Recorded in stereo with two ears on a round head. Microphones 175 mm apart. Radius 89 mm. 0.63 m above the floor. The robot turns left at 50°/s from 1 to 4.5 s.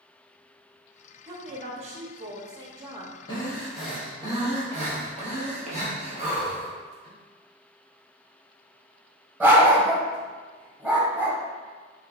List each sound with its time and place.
1.3 s a woman speaking: 70° right, 0.6 m; by 3.1 s 165° right, 0.6 m
3.3 s breathing: 25° left, 1.8 m; by 7.1 s 35° right, 1.8 m
9.4 s a dog barking: 10° right (ahead or behind), 0.8 m